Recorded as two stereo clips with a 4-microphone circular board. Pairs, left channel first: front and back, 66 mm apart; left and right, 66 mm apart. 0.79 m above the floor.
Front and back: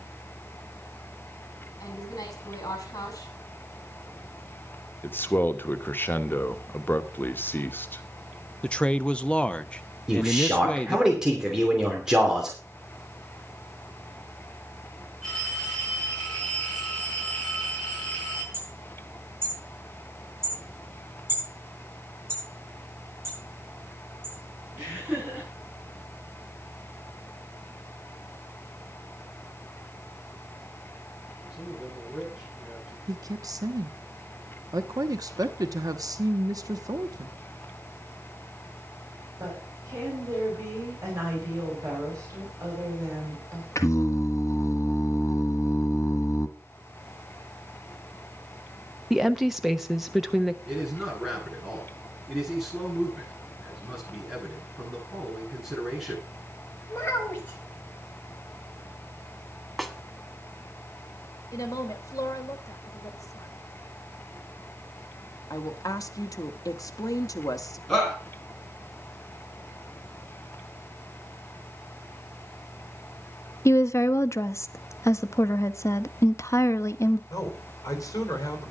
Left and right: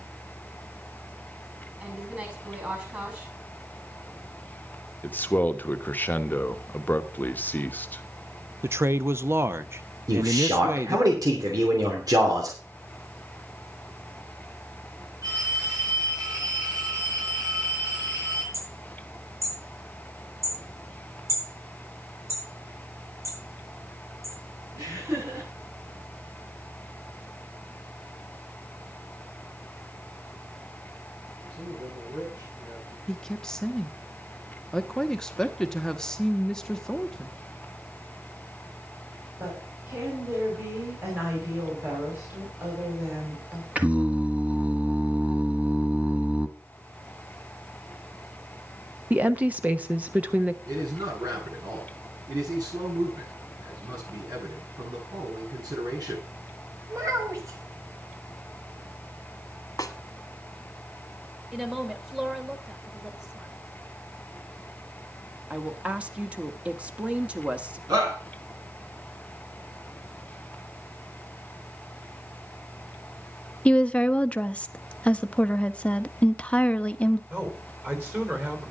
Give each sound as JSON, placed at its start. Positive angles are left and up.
{"t": 1.8, "sound": "a woman speaking", "azimuth_deg": -30, "distance_m": 5.5}
{"t": 5.0, "sound": "a man speaking", "azimuth_deg": 40, "distance_m": 0.9}
{"t": 8.6, "sound": "a man speaking", "azimuth_deg": -65, "distance_m": 0.6}
{"t": 10.1, "sound": "a man speaking", "azimuth_deg": -100, "distance_m": 2.5}
{"t": 15.2, "sound": "a phone ringing", "azimuth_deg": -75, "distance_m": 5.5}
{"t": 18.5, "sound": "hammering", "azimuth_deg": -125, "distance_m": 8.5}
{"t": 24.8, "sound": "laughter", "azimuth_deg": -115, "distance_m": 6.5}
{"t": 31.5, "sound": "a man speaking", "azimuth_deg": -85, "distance_m": 8.5}
{"t": 33.1, "sound": "a woman speaking", "azimuth_deg": 170, "distance_m": 0.9}
{"t": 39.4, "sound": "a woman speaking", "azimuth_deg": -140, "distance_m": 5.5}
{"t": 43.8, "sound": "singing", "azimuth_deg": -25, "distance_m": 1.1}
{"t": 49.1, "sound": "a woman speaking", "azimuth_deg": -100, "distance_m": 0.9}
{"t": 50.7, "sound": "a man speaking", "azimuth_deg": -90, "distance_m": 9.5}
{"t": 56.9, "sound": "a child speaking", "azimuth_deg": -60, "distance_m": 4.0}
{"t": 59.8, "sound": "a snare drum", "azimuth_deg": 95, "distance_m": 1.3}
{"t": 61.5, "sound": "a woman speaking", "azimuth_deg": -10, "distance_m": 1.8}
{"t": 65.5, "sound": "a woman speaking", "azimuth_deg": -20, "distance_m": 1.1}
{"t": 67.9, "sound": "a shout", "azimuth_deg": -80, "distance_m": 6.5}
{"t": 73.7, "sound": "a woman speaking", "azimuth_deg": 25, "distance_m": 0.6}
{"t": 77.3, "sound": "a man speaking", "azimuth_deg": -30, "distance_m": 3.0}